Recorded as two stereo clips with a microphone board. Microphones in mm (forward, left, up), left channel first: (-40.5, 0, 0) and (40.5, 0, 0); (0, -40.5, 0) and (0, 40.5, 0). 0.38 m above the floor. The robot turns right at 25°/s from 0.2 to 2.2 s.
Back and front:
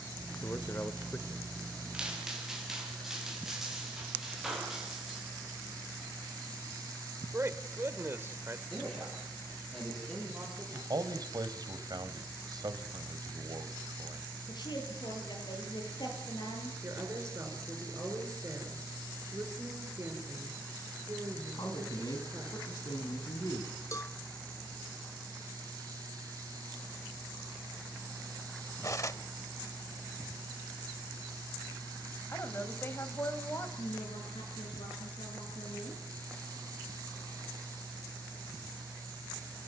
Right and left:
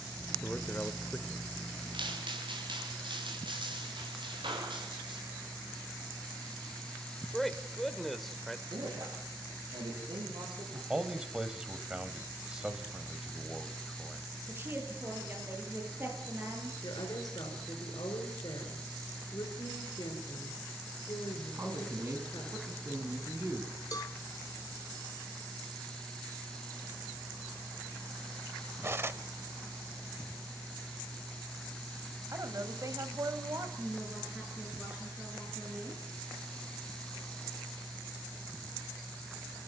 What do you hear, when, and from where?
0.4 s a man speaking: 150° right, 1.0 m; by 1.5 s 125° right, 1.0 m
1.9 s footsteps: 80° left, 5 m; by 5.2 s 85° left, 8 m
7.3 s a man speaking: 5° right, 1.3 m
8.7 s a man speaking: 100° left, 9 m
10.9 s a man speaking: 10° left, 1.8 m
14.5 s a woman speaking: 150° left, 7.5 m
16.8 s a woman speaking: 55° right, 5 m
21.6 s a man speaking: 145° left, 5 m
23.9 s a cowbell: 130° right, 0.7 m
28.8 s cutlery clinking: 140° left, 0.8 m
32.3 s a woman speaking: 125° left, 2 m
33.8 s a woman speaking: 170° left, 5 m